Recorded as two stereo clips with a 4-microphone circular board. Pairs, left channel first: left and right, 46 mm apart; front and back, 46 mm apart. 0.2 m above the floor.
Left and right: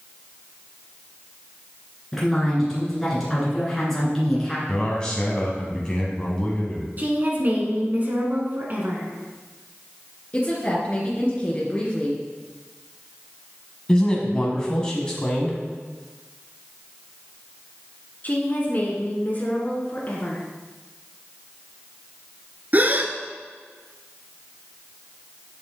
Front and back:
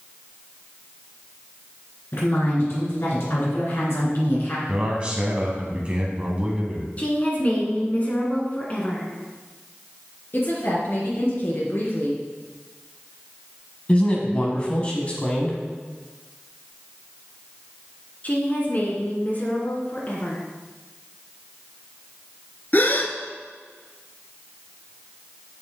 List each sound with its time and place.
2.1 s a woman speaking: 5° left, 2.5 m
4.7 s a man speaking: 140° left, 1.2 m
7.0 s a woman speaking: 50° right, 1.8 m
10.3 s a woman speaking: 30° left, 2.5 m
13.9 s a man speaking: 30° left, 1.1 m
18.2 s a woman speaking: 45° left, 1.9 m
22.7 s a gasp: 40° right, 0.6 m